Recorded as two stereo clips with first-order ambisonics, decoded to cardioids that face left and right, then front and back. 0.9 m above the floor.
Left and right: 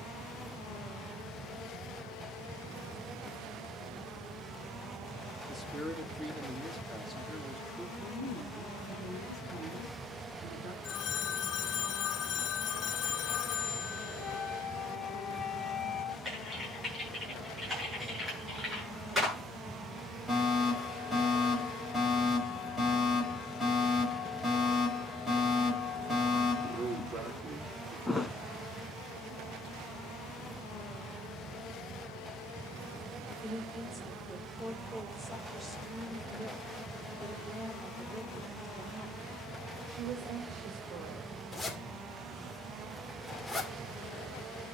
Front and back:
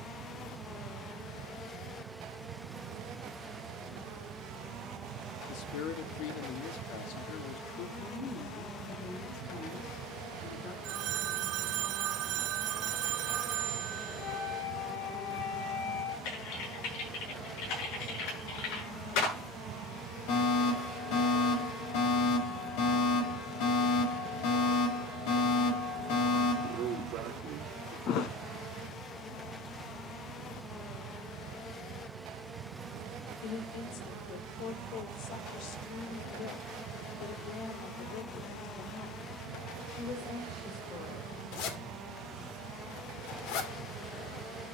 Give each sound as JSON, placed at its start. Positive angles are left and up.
{"t": 5.5, "sound": "a man speaking", "azimuth_deg": -5, "distance_m": 1.6}
{"t": 8.0, "sound": "a woman speaking", "azimuth_deg": -30, "distance_m": 7.0}
{"t": 10.8, "sound": "a phone ringing", "azimuth_deg": 140, "distance_m": 1.4}
{"t": 14.2, "sound": "a flute", "azimuth_deg": 20, "distance_m": 5.0}
{"t": 16.2, "sound": "typing on a keyboard", "azimuth_deg": -10, "distance_m": 9.0}
{"t": 20.3, "sound": "a fire alarm", "azimuth_deg": -5, "distance_m": 8.5}
{"t": 26.6, "sound": "a man speaking", "azimuth_deg": -140, "distance_m": 2.0}
{"t": 28.1, "sound": "a thud", "azimuth_deg": 0, "distance_m": 1.1}
{"t": 33.4, "sound": "a woman speaking", "azimuth_deg": -15, "distance_m": 2.0}
{"t": 39.9, "sound": "a woman speaking", "azimuth_deg": -55, "distance_m": 3.5}
{"t": 41.5, "sound": "a zipper", "azimuth_deg": 5, "distance_m": 2.5}